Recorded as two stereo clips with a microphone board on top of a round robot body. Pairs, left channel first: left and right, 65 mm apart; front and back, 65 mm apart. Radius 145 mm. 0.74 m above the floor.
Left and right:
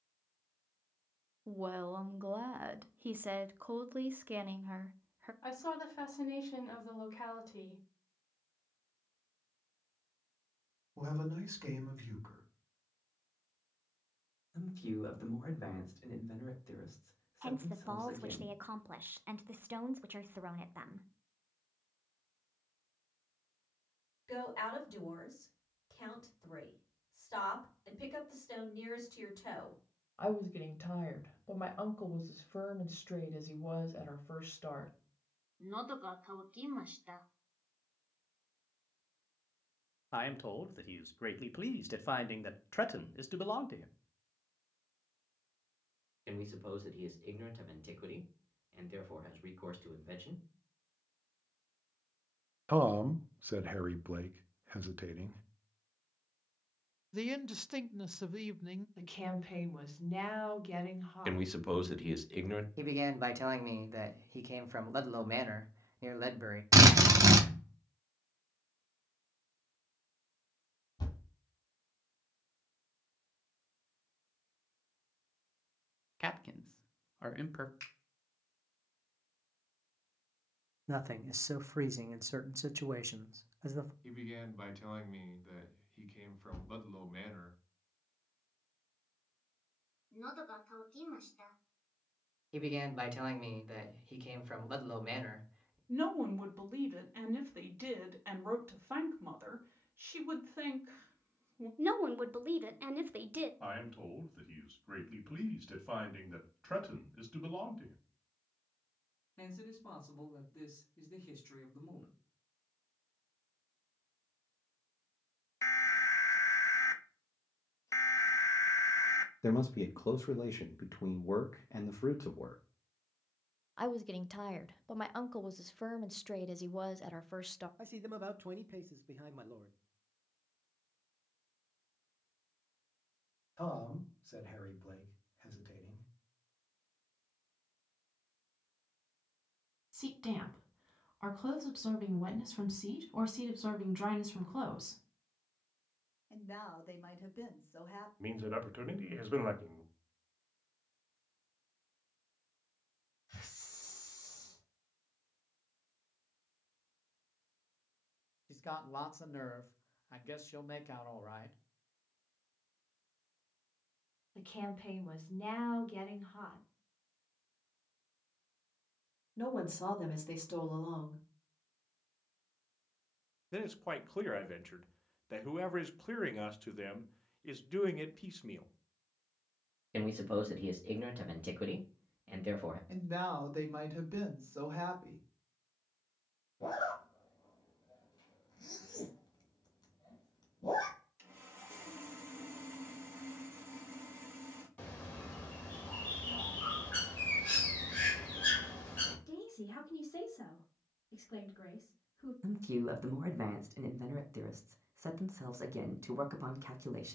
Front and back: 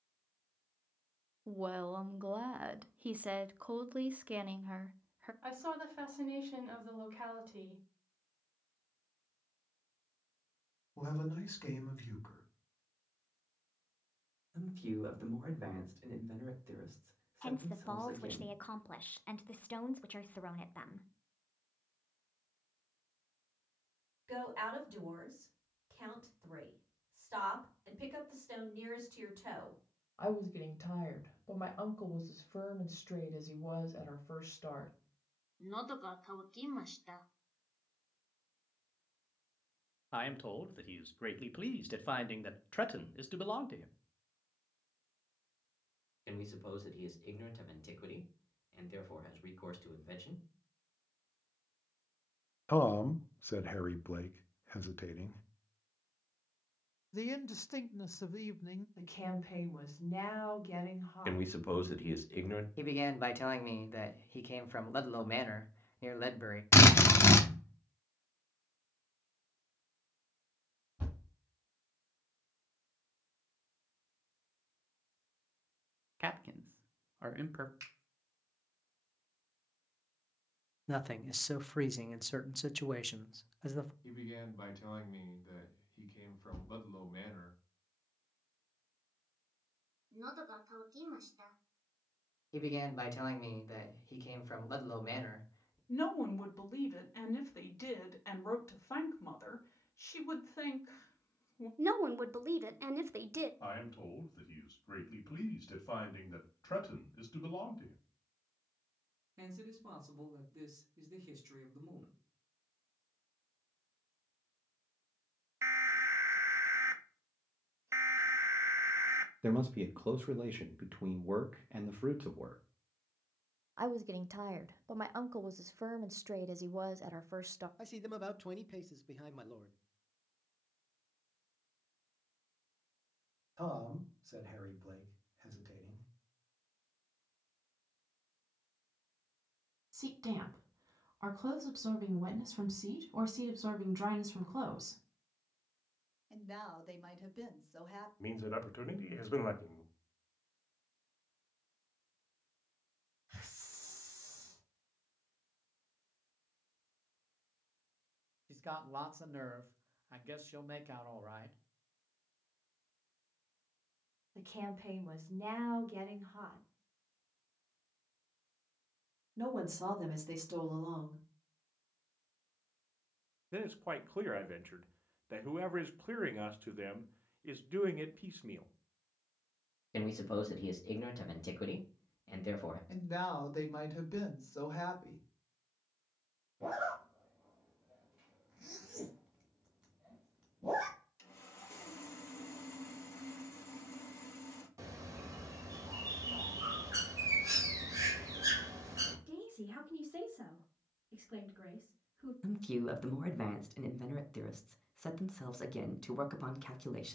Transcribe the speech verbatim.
Well, I'm glad, he said, coldly scanning her. Her I saw the fascination of the locality. We'll have a nice game of euchre. Hence the falls which they accomplish, and the stones which are thrown at them. Go out of doors, count three, stop, and pick up the stone nearest to your toe. I was getting tired, but my uncle was as firm and straight as he was at our first start. 喉が渇きました。 I am told that he is greatly pleased at finding that Tretton is to belong to him. Can we suppose that he is ignorant of antiquity, and therefore has recourse to invention? Tom, said Harry Blake, hesitating. The indistinctness of evening. The campaign was now getting hot. Can we suppose that he is ignorant? He began by telling me that he came from Ludlow Manor, near Ledbury. Catkins are imperfect. Nothing is so freezing in certain situations as the... He began by telling me that he came from Ludlow Manor. 喉が渇きました。 He began by telling me that he came from Ludlow Manor. No one would believe it, and if they did and wrote to thank Mother, she would think... No one would believe it, and if they did... I am told that he is greatly pleased at finding that Tretton is to belong to him. Hence it is possible that this is the history of the moon. There must be a close relation between work and the fruits of work. I was getting tired, but my uncle was as firm and straight as he was at our first start. I see them about twenty paces behind my lord. Tom, said Harry Blake, hesitating. Seat damp. Are clothes absorbing wetness from seat, or seat absorbing dryness from clothes? And now they might have been so happy. Means that opportunity has been lacking. She's got lots of nerve. I guess she'll make out all right. The campaign was now getting hot. No one saw them as they stole along. Then it's quite clear, I ventured, that whoever is clearing us to them is doing it piecemeal. Can we suppose that he is ignorant of antiquity, and therefore... And now they might have been so happy. Daisy, how can you say so? Exclaimed Grace, who... Few of the more advanced and inveterate theorists set themselves again to work upon calculation.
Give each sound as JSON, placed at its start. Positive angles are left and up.
{"t": 1.5, "sound": "a woman speaking", "azimuth_deg": -125, "distance_m": 0.6}
{"t": 5.4, "sound": "a woman speaking", "azimuth_deg": 120, "distance_m": 2.0}
{"t": 11.0, "sound": "a man speaking", "azimuth_deg": -50, "distance_m": 2.0}
{"t": 14.5, "sound": "a man speaking", "azimuth_deg": 130, "distance_m": 2.5}
{"t": 17.4, "sound": "a woman speaking", "azimuth_deg": -50, "distance_m": 0.6}
{"t": 24.3, "sound": "a woman speaking", "azimuth_deg": 130, "distance_m": 3.0}
{"t": 30.2, "sound": "a woman speaking", "azimuth_deg": 35, "distance_m": 1.1}
{"t": 35.6, "sound": "a woman speaking", "azimuth_deg": -80, "distance_m": 0.8}
{"t": 40.1, "sound": "a man speaking", "azimuth_deg": 60, "distance_m": 0.8}
{"t": 46.3, "sound": "a man speaking", "azimuth_deg": -35, "distance_m": 1.8}
{"t": 52.7, "sound": "a man speaking", "azimuth_deg": -40, "distance_m": 0.6}
{"t": 57.1, "sound": "a man speaking", "azimuth_deg": -10, "distance_m": 0.5}
{"t": 59.0, "sound": "a woman speaking", "azimuth_deg": 5, "distance_m": 1.2}
{"t": 61.2, "sound": "a man speaking", "azimuth_deg": -10, "distance_m": 0.9}
{"t": 62.8, "sound": "a man speaking", "azimuth_deg": -55, "distance_m": 0.8}
{"t": 66.7, "sound": "a drill", "azimuth_deg": -50, "distance_m": 0.7}
{"t": 71.0, "sound": "a thud", "azimuth_deg": 110, "distance_m": 1.1}
{"t": 76.2, "sound": "a man speaking", "azimuth_deg": 160, "distance_m": 0.7}
{"t": 77.8, "sound": "a finger snap", "azimuth_deg": 135, "distance_m": 3.0}
{"t": 80.9, "sound": "a man speaking", "azimuth_deg": -90, "distance_m": 0.6}
{"t": 84.0, "sound": "a man speaking", "azimuth_deg": 0, "distance_m": 1.6}
{"t": 86.5, "sound": "a thud", "azimuth_deg": 30, "distance_m": 0.8}
{"t": 90.1, "sound": "a woman speaking", "azimuth_deg": 160, "distance_m": 1.8}
{"t": 92.5, "sound": "a man speaking", "azimuth_deg": -15, "distance_m": 1.6}
{"t": 95.9, "sound": "a woman speaking", "azimuth_deg": -40, "distance_m": 1.6}
{"t": 101.8, "sound": "a woman speaking", "azimuth_deg": -140, "distance_m": 0.6}
{"t": 103.6, "sound": "a man speaking", "azimuth_deg": -5, "distance_m": 1.7}
{"t": 109.4, "sound": "a man speaking", "azimuth_deg": 155, "distance_m": 2.5}
{"t": 115.6, "sound": "an alarm", "azimuth_deg": 130, "distance_m": 0.5}
{"t": 119.4, "sound": "a man speaking", "azimuth_deg": 120, "distance_m": 0.6}
{"t": 123.8, "sound": "a woman speaking", "azimuth_deg": 175, "distance_m": 0.5}
{"t": 127.8, "sound": "a man speaking", "azimuth_deg": -90, "distance_m": 0.6}
{"t": 133.6, "sound": "a man speaking", "azimuth_deg": 145, "distance_m": 2.5}
{"t": 139.9, "sound": "a woman speaking", "azimuth_deg": 180, "distance_m": 1.2}
{"t": 146.3, "sound": "a woman speaking", "azimuth_deg": 100, "distance_m": 1.2}
{"t": 148.2, "sound": "a man speaking", "azimuth_deg": -30, "distance_m": 1.0}
{"t": 153.3, "sound": "a hiss", "azimuth_deg": 125, "distance_m": 3.0}
{"t": 158.5, "sound": "a man speaking", "azimuth_deg": 130, "distance_m": 0.8}
{"t": 164.3, "sound": "a woman speaking", "azimuth_deg": 150, "distance_m": 1.4}
{"t": 169.4, "sound": "a woman speaking", "azimuth_deg": 150, "distance_m": 2.0}
{"t": 173.5, "sound": "a man speaking", "azimuth_deg": 170, "distance_m": 0.8}
{"t": 179.9, "sound": "a man speaking", "azimuth_deg": -25, "distance_m": 1.0}
{"t": 182.9, "sound": "a woman speaking", "azimuth_deg": -40, "distance_m": 1.5}
{"t": 186.6, "sound": "a zipper", "azimuth_deg": 105, "distance_m": 1.7}
{"t": 191.2, "sound": "sawing", "azimuth_deg": -45, "distance_m": 1.7}
{"t": 194.8, "sound": "a bird", "azimuth_deg": 150, "distance_m": 1.6}
{"t": 199.3, "sound": "a woman speaking", "azimuth_deg": 120, "distance_m": 2.5}
{"t": 202.4, "sound": "a man speaking", "azimuth_deg": -80, "distance_m": 1.4}